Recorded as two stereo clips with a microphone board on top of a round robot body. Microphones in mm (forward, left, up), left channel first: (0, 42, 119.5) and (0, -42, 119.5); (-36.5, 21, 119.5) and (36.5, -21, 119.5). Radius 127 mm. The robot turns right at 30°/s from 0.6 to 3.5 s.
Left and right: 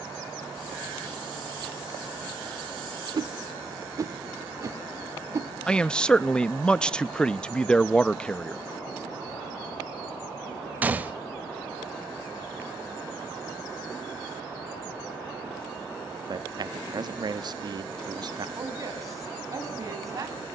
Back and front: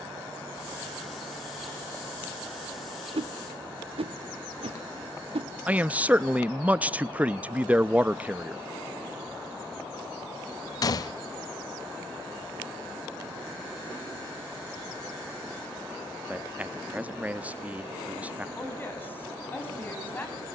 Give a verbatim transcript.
I am certainly much too pretty to be their water carrier. but at the present rate of speed, it is not. Oh, yes. I see exactly.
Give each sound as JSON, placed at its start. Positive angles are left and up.
{"t": 3.1, "sound": "a whoosh", "azimuth_deg": -45, "distance_m": 0.8}
{"t": 5.7, "sound": "a man speaking", "azimuth_deg": 25, "distance_m": 0.6}
{"t": 10.8, "sound": "a gunshot", "azimuth_deg": -165, "distance_m": 0.8}
{"t": 16.3, "sound": "a man speaking", "azimuth_deg": -100, "distance_m": 1.5}
{"t": 18.6, "sound": "a woman speaking", "azimuth_deg": -140, "distance_m": 6.0}